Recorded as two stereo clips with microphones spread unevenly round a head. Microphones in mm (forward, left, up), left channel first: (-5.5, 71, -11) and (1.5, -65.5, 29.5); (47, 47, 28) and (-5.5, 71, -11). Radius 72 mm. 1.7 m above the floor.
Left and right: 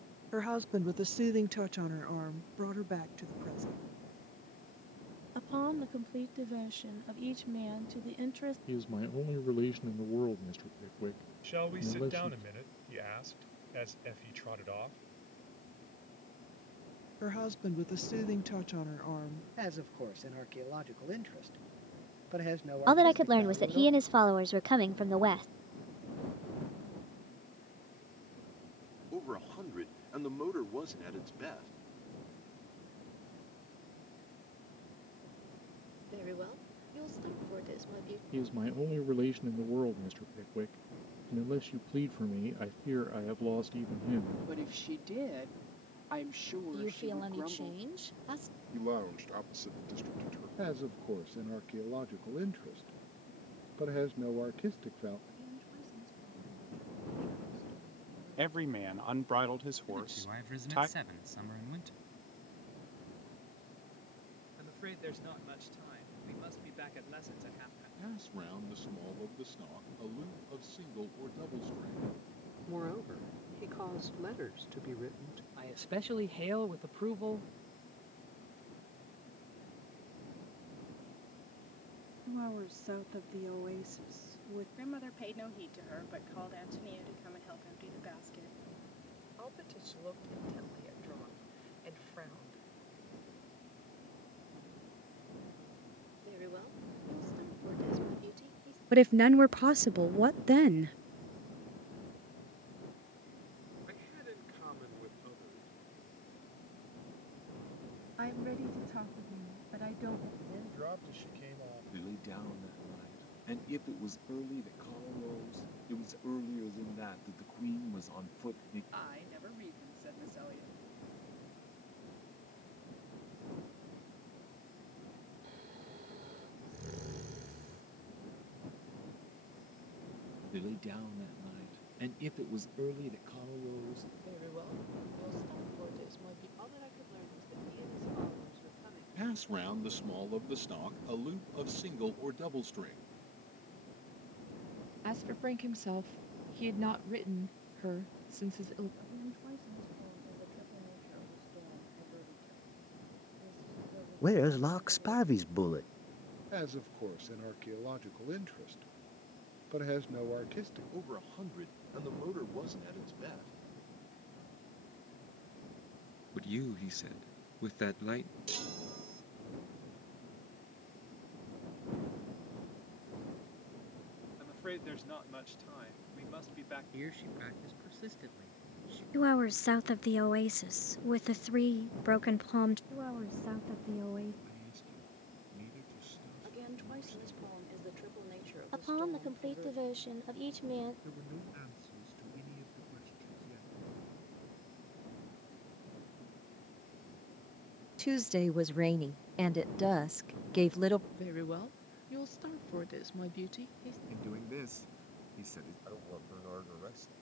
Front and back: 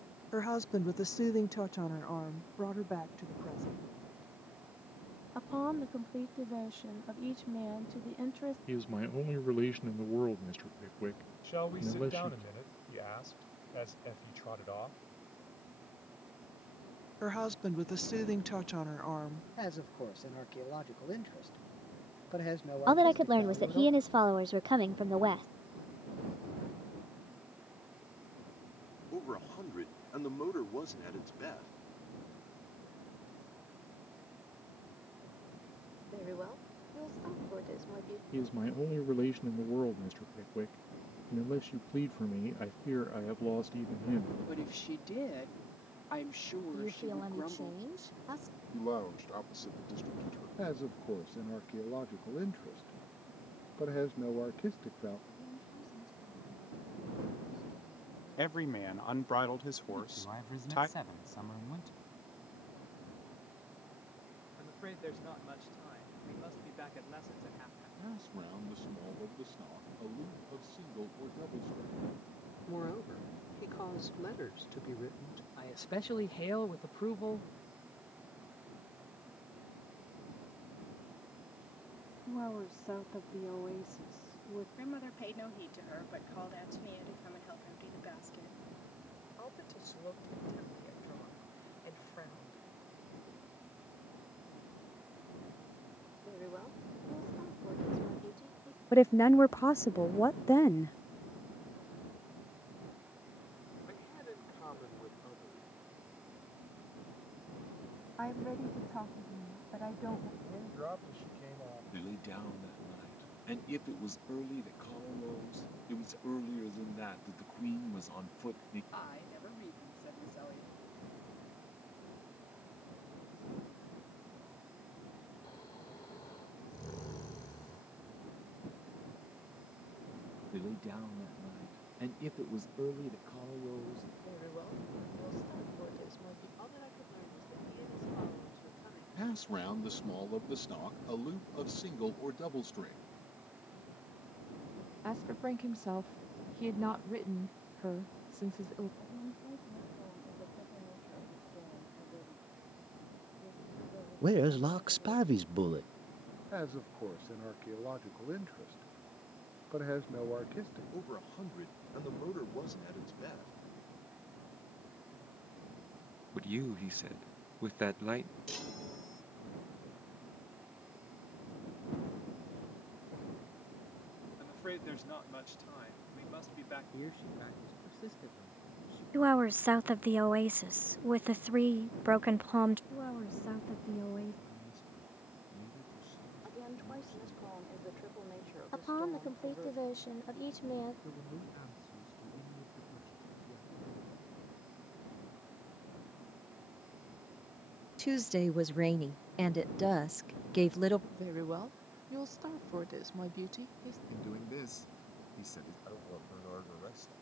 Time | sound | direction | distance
0.3 | a woman speaking | straight ahead | ?
5.3 | a woman speaking | 115° right | ?
8.7 | a man speaking | 30° left | ?
11.4 | a man speaking | 60° right | ?
17.2 | a woman speaking | 60° left | ?
19.6 | a man speaking | 45° right | ?
22.9 | a woman speaking | 140° right | ?
29.1 | a man speaking | 5° right | ?
36.0 | a woman speaking | 115° right | ?
38.3 | a man speaking | 40° right | ?
44.5 | a woman speaking | 25° right | ?
46.7 | a woman speaking | 135° right | ?
48.7 | a man speaking | 55° right | ?
50.6 | a man speaking | 50° right | ?
55.3 | a woman speaking | 50° right | ?
58.4 | a man speaking | 30° right | ?
59.9 | a man speaking | 75° right | ?
64.6 | a man speaking | 110° right | ?
68.0 | a man speaking | 135° right | ?
72.7 | a woman speaking | 15° right | ?
75.6 | a man speaking | 35° right | ?
82.3 | a woman speaking | 90° right | ?
84.8 | a woman speaking | 10° left | ?
89.4 | a woman speaking | 5° right | ?
96.2 | a woman speaking | 105° right | ?
98.9 | a woman speaking | 75° right | ?
103.9 | a man speaking | 90° right | ?
108.2 | a woman speaking | 105° right | ?
110.4 | a man speaking | 115° right | ?
111.9 | a man speaking | 20° left | ?
118.9 | a woman speaking | 50° right | ?
125.4 | snoring | 55° right | ?
130.5 | a man speaking | 115° right | ?
134.2 | a woman speaking | 35° right | ?
136.6 | a woman speaking | 30° right | ?
139.2 | a man speaking | 40° right | ?
145.0 | a woman speaking | 120° right | ?
149.0 | a woman speaking | 85° right | ?
154.2 | a man speaking | 170° left | ?
156.5 | a man speaking | 125° right | ?
160.9 | a man speaking | 30° right | ?
166.3 | a man speaking | 85° left | ?
168.5 | a chime | 70° right | ?
174.4 | a man speaking | 10° left | ?
176.9 | a man speaking | 80° right | ?
179.1 | a woman speaking | 75° left | ?
182.9 | a woman speaking | 20° right | ?
184.4 | a man speaking | 75° right | ?
186.4 | a woman speaking | 115° right | ?
188.7 | a woman speaking | 45° right | ?
191.0 | a man speaking | 70° right | ?
198.0 | a woman speaking | 35° right | ?
201.1 | a woman speaking | 105° left | ?
204.1 | a man speaking | 15° right | ?
205.8 | a man speaking | 20° right | ?